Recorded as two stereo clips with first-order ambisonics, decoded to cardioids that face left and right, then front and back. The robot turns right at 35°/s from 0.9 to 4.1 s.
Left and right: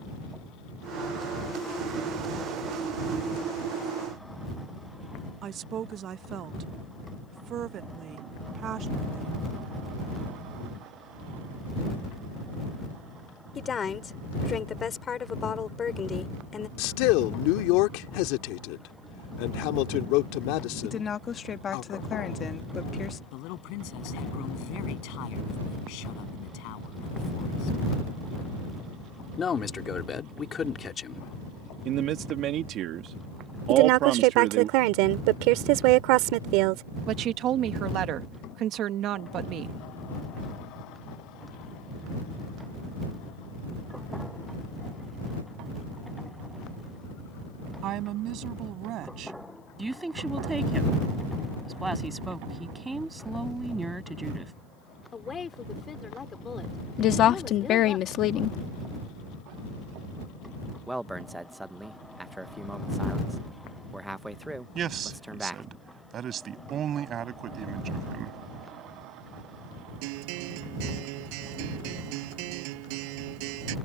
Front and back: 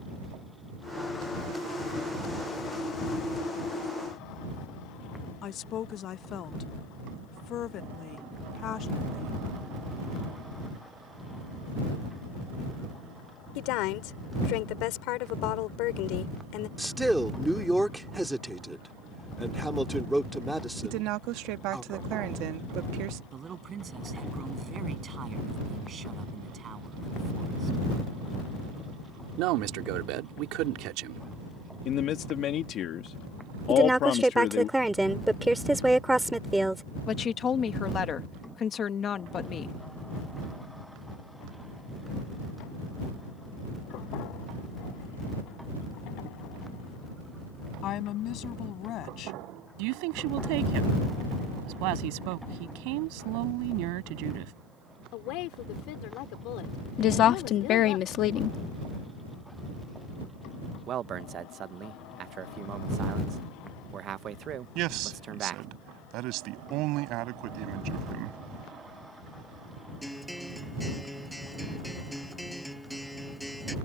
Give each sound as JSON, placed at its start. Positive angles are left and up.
{"t": 5.4, "sound": "a woman speaking", "azimuth_deg": -45}
{"t": 13.6, "sound": "a woman speaking", "azimuth_deg": 20}
{"t": 16.8, "sound": "a man speaking", "azimuth_deg": 95}
{"t": 20.8, "sound": "a woman speaking", "azimuth_deg": 155}
{"t": 23.3, "sound": "a man speaking", "azimuth_deg": 115}
{"t": 29.4, "sound": "a man speaking", "azimuth_deg": 160}
{"t": 31.9, "sound": "a man speaking", "azimuth_deg": -50}
{"t": 33.7, "sound": "a woman speaking", "azimuth_deg": -95}
{"t": 37.1, "sound": "a woman speaking", "azimuth_deg": -55}
{"t": 47.8, "sound": "a woman speaking", "azimuth_deg": -45}
{"t": 49.8, "sound": "a woman speaking", "azimuth_deg": -170}
{"t": 55.1, "sound": "a woman speaking", "azimuth_deg": 20}
{"t": 57.0, "sound": "a woman speaking", "azimuth_deg": 45}
{"t": 60.9, "sound": "a man speaking", "azimuth_deg": -170}
{"t": 64.8, "sound": "a man speaking", "azimuth_deg": -150}
{"t": 70.0, "sound": "a guitar", "azimuth_deg": -90}